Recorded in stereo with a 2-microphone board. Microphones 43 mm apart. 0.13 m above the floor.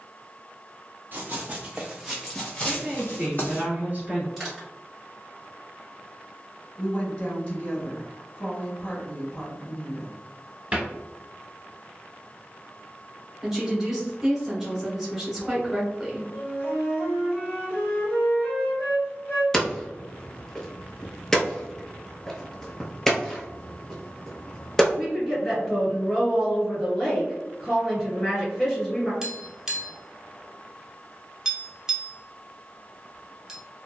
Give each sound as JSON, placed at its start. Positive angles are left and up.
{"t": 1.1, "sound": "running footsteps", "side_deg": -45, "distance_m": 0.8}
{"t": 2.7, "sound": "a woman speaking", "side_deg": -40, "distance_m": 1.4}
{"t": 4.4, "sound": "crushing", "side_deg": -5, "distance_m": 1.9}
{"t": 6.8, "sound": "a woman speaking", "side_deg": 20, "distance_m": 1.0}
{"t": 10.7, "sound": "a cupboard door", "side_deg": -25, "distance_m": 0.9}
{"t": 13.4, "sound": "a woman speaking", "side_deg": -10, "distance_m": 1.1}
{"t": 16.3, "sound": "a flute", "side_deg": 25, "distance_m": 1.5}
{"t": 19.5, "sound": "hammering", "side_deg": 10, "distance_m": 0.7}
{"t": 24.9, "sound": "a woman speaking", "side_deg": 10, "distance_m": 1.9}
{"t": 29.2, "sound": "tapping", "side_deg": -10, "distance_m": 0.6}